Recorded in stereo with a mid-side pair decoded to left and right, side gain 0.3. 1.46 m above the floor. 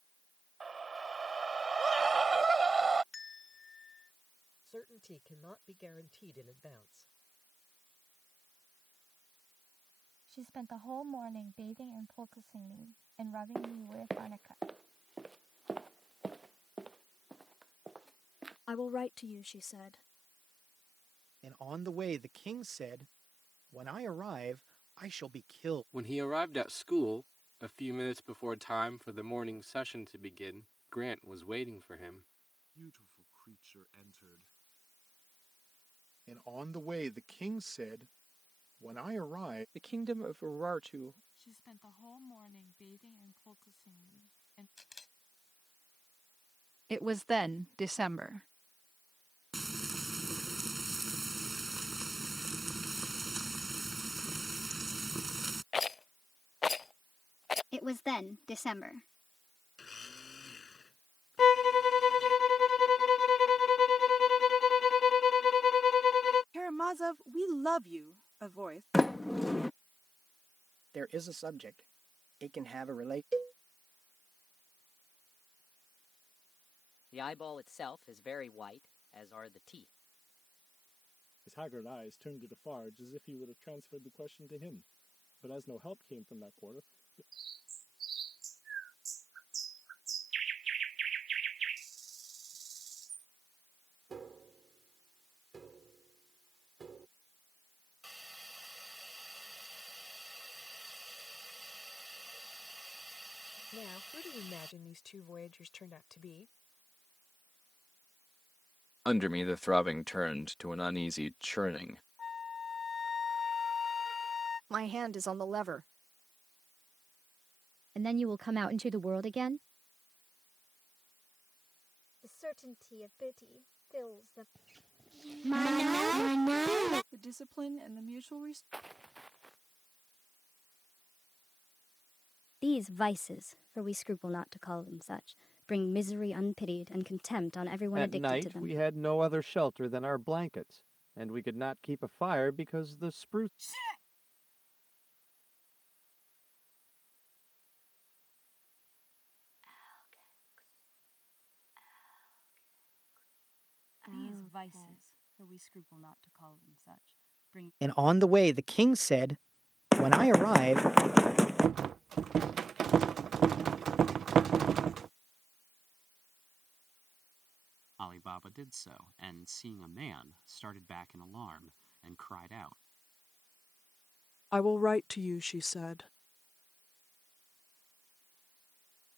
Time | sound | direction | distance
0.6 | a scream | 45° right | ?
3.1 | a bell | 50° left | ?
4.7 | a man speaking | 10° left | ?
10.3 | a woman speaking | 65° right | ?
13.6 | footsteps | 35° right | ?
18.7 | a woman speaking | 55° left | ?
21.4 | a man speaking | 70° right | ?
25.9 | a man speaking | 10° right | ?
32.8 | a man speaking | 50° right | ?
36.3 | a man speaking | 30° right | ?
39.8 | a woman speaking | 40° right | ?
41.4 | a woman speaking | 45° left | ?
44.8 | a camera shutter | 30° left | ?
46.9 | a woman speaking | 30° right | ?
49.5 | frying | 25° right | ?
55.7 | a rattle | 45° left | ?
57.7 | a woman speaking | 25° left | ?
59.8 | a blender | 50° left | ?
61.4 | a violin | 65° left | ?
66.5 | a woman speaking | 20° right | ?
68.9 | a sliding door | 10° left | ?
70.9 | a man speaking | 60° right | ?
73.3 | a cowbell | 30° right | ?
77.1 | a man speaking | 65° left | ?
81.5 | a man speaking | 15° left | ?
87.3 | a bird | 70° right | ?
94.1 | tapping | 55° right | ?
98.0 | a hiss | 10° right | ?
103.7 | a woman speaking | 65° left | ?
109.0 | a man speaking | 10° left | ?
112.2 | a flute | 55° left | ?
114.7 | a woman speaking | 70° right | ?
118.0 | a woman speaking | 50° right | ?
122.2 | a woman speaking | 10° left | ?
124.5 | a cupboard door | 25° right | ?
127.1 | a woman speaking | 45° right | ?
128.7 | footsteps | 15° right | ?
132.6 | a woman speaking | 25° left | ?
137.9 | a man speaking | 15° right | ?
143.6 | a shout | 10° right | ?
149.6 | whispering | 30° right | ?
154.1 | a woman speaking | 20° right | ?
157.8 | a man speaking | 20° right | ?
159.9 | running footsteps | straight ahead | ?
161.6 | a rattle | 70° right | ?
168.0 | a man speaking | 55° right | ?
174.5 | a woman speaking | 35° left | ?